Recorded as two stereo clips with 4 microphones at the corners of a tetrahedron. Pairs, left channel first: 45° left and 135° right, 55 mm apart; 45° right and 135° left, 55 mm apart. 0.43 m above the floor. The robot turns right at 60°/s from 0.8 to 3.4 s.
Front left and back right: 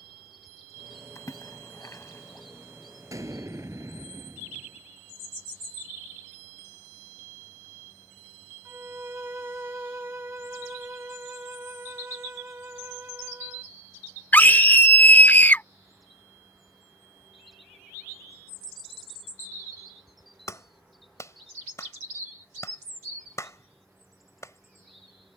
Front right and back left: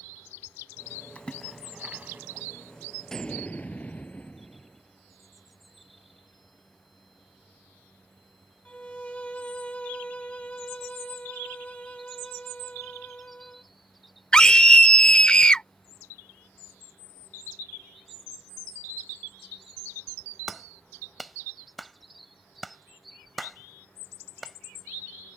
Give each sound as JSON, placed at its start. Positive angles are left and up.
{"t": 1.1, "sound": "a splash", "azimuth_deg": 20}
{"t": 3.1, "sound": "an explosion", "azimuth_deg": -125}
{"t": 8.7, "sound": "a violin", "azimuth_deg": -105}
{"t": 14.3, "sound": "a scream", "azimuth_deg": 20}
{"t": 20.5, "sound": "a clap", "azimuth_deg": 45}